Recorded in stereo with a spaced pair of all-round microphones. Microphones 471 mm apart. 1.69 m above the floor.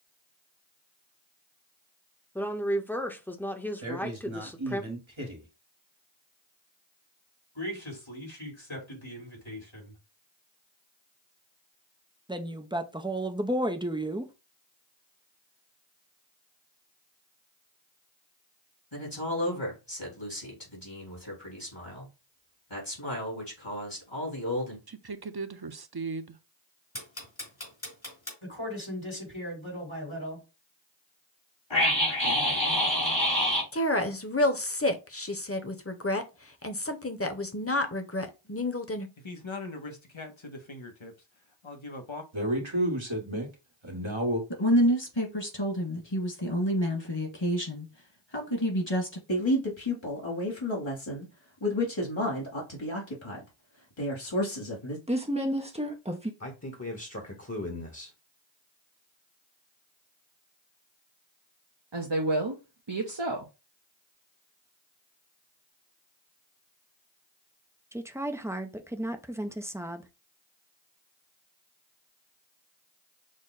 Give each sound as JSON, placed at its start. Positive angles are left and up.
{"t": 2.4, "sound": "a woman speaking", "side_deg": 5, "distance_m": 0.8}
{"t": 3.8, "sound": "a man speaking", "side_deg": -75, "distance_m": 1.7}
{"t": 7.5, "sound": "a man speaking", "side_deg": 75, "distance_m": 4.0}
{"t": 12.3, "sound": "a woman speaking", "side_deg": -10, "distance_m": 0.5}
{"t": 18.9, "sound": "a man speaking", "side_deg": 75, "distance_m": 4.0}
{"t": 24.9, "sound": "a woman speaking", "side_deg": -55, "distance_m": 0.6}
{"t": 26.9, "sound": "ticking", "side_deg": 70, "distance_m": 4.5}
{"t": 28.4, "sound": "a man speaking", "side_deg": 85, "distance_m": 4.0}
{"t": 31.7, "sound": "a scream", "side_deg": 75, "distance_m": 3.5}
{"t": 33.7, "sound": "a woman speaking", "side_deg": 30, "distance_m": 0.7}
{"t": 39.2, "sound": "a man speaking", "side_deg": 75, "distance_m": 0.9}
{"t": 42.3, "sound": "a man speaking", "side_deg": -70, "distance_m": 1.6}
{"t": 44.5, "sound": "a woman speaking", "side_deg": 65, "distance_m": 1.8}
{"t": 49.3, "sound": "a man speaking", "side_deg": 70, "distance_m": 1.3}
{"t": 55.1, "sound": "a woman speaking", "side_deg": -15, "distance_m": 0.7}
{"t": 56.4, "sound": "a man speaking", "side_deg": 30, "distance_m": 1.0}
{"t": 61.9, "sound": "a woman speaking", "side_deg": -60, "distance_m": 0.9}
{"t": 67.9, "sound": "a woman speaking", "side_deg": -5, "distance_m": 0.5}